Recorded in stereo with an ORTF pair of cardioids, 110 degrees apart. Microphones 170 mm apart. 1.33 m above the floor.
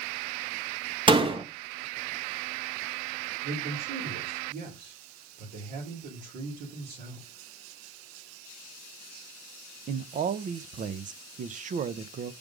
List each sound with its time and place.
1.1 s a door slam: 30° right, 1.3 m
3.4 s a man speaking: 65° right, 4 m
9.9 s a man speaking: 50° right, 0.8 m